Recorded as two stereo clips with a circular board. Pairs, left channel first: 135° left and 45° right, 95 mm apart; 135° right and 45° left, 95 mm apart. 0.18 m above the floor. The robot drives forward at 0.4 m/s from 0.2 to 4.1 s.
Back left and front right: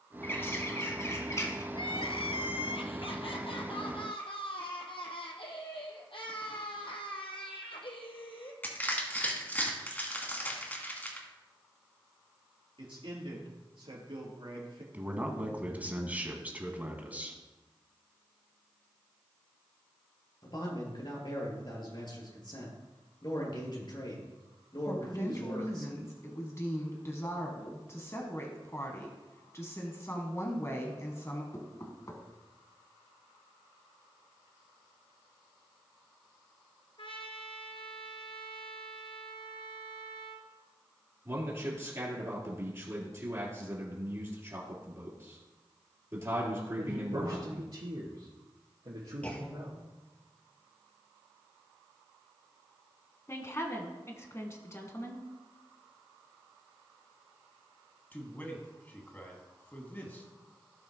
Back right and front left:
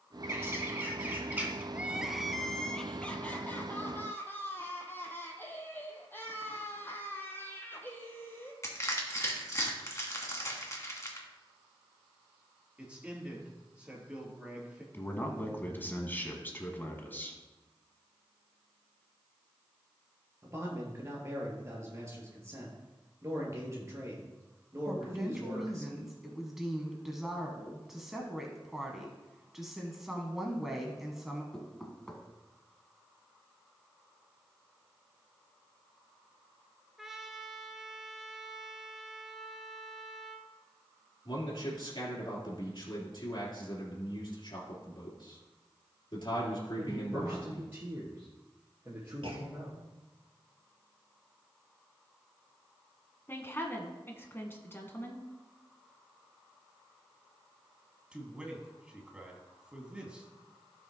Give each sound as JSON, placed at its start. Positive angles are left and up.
{"t": 0.2, "sound": "a bird", "azimuth_deg": 85, "distance_m": 1.7}
{"t": 1.7, "sound": "crying", "azimuth_deg": 120, "distance_m": 0.6}
{"t": 8.6, "sound": "crushing", "azimuth_deg": -165, "distance_m": 1.8}
{"t": 12.8, "sound": "a man speaking", "azimuth_deg": -30, "distance_m": 3.0}
{"t": 14.9, "sound": "a man speaking", "azimuth_deg": -95, "distance_m": 1.4}
{"t": 20.4, "sound": "a man speaking", "azimuth_deg": 100, "distance_m": 3.0}
{"t": 24.9, "sound": "a woman speaking", "azimuth_deg": 130, "distance_m": 1.1}
{"t": 31.5, "sound": "knocking", "azimuth_deg": 145, "distance_m": 1.2}
{"t": 37.0, "sound": "a trumpet", "azimuth_deg": 130, "distance_m": 1.1}
{"t": 41.2, "sound": "a man speaking", "azimuth_deg": -100, "distance_m": 3.5}
{"t": 46.8, "sound": "a man speaking", "azimuth_deg": -20, "distance_m": 3.0}
{"t": 49.2, "sound": "a clunk", "azimuth_deg": 60, "distance_m": 1.7}
{"t": 53.3, "sound": "a woman speaking", "azimuth_deg": 175, "distance_m": 1.4}
{"t": 58.1, "sound": "a man speaking", "azimuth_deg": 105, "distance_m": 1.5}